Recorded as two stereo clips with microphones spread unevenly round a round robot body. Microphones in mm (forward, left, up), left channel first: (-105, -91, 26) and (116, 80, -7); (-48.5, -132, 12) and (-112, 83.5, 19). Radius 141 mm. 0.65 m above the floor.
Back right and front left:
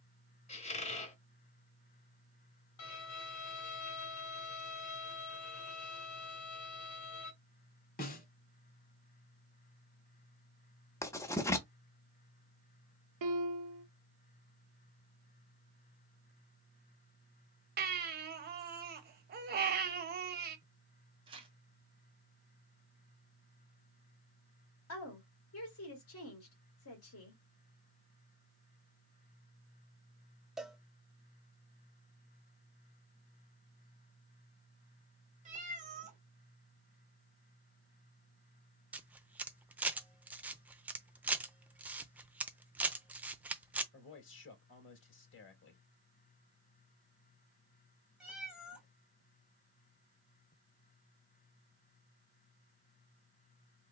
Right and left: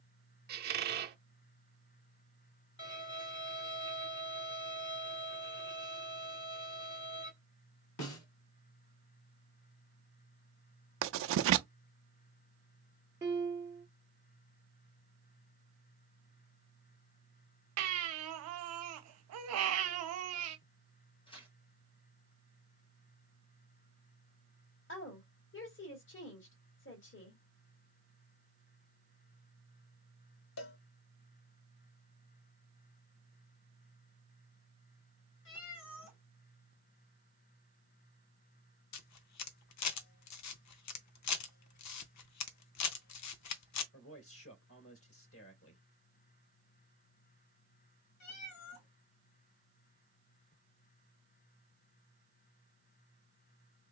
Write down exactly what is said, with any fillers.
Oh, your seat has changed, said she. Her voice shook almost hysterically.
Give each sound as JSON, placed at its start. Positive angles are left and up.
{"t": 0.5, "sound": "a squeak", "azimuth_deg": 150, "distance_m": 0.8}
{"t": 2.8, "sound": "a violin", "azimuth_deg": -110, "distance_m": 2.5}
{"t": 8.0, "sound": "a snare drum", "azimuth_deg": -85, "distance_m": 1.4}
{"t": 11.0, "sound": "writing", "azimuth_deg": 135, "distance_m": 0.6}
{"t": 13.2, "sound": "a piano", "azimuth_deg": 25, "distance_m": 1.0}
{"t": 17.8, "sound": "a baby crying", "azimuth_deg": 95, "distance_m": 0.8}
{"t": 21.3, "sound": "tearing paper", "azimuth_deg": -15, "distance_m": 1.3}
{"t": 24.9, "sound": "a woman speaking", "azimuth_deg": -100, "distance_m": 1.9}
{"t": 30.6, "sound": "a cowbell", "azimuth_deg": -55, "distance_m": 0.6}
{"t": 35.5, "sound": "a cat meowing", "azimuth_deg": -25, "distance_m": 1.2}
{"t": 38.9, "sound": "a camera shutter", "azimuth_deg": -50, "distance_m": 0.5}
{"t": 43.9, "sound": "a man speaking", "azimuth_deg": -95, "distance_m": 2.0}
{"t": 48.2, "sound": "a cat meowing", "azimuth_deg": -50, "distance_m": 1.7}